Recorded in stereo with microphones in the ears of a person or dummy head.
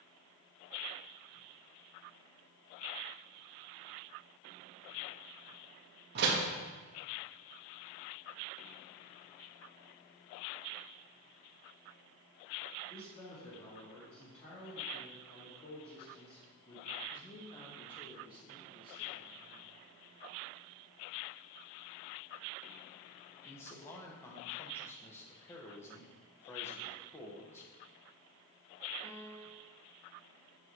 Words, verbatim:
This benefit, however, is entirely dependent on the coexistence with these newfound utilities into the system economy. In Sublime Unconsciousness of Heroism, Phrases of Chords,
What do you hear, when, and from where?
6.2 s a door slam: 55° right (ahead or behind), 1.3 m
12.9 s a man speaking: 50° left (ahead or behind), 3 m
17.1 s a man speaking: 15° left (ahead or behind), 1.9 m
23.4 s a man speaking: 25° left (ahead or behind), 1.2 m
29.0 s a piano: 5° left (ahead or behind), 0.6 m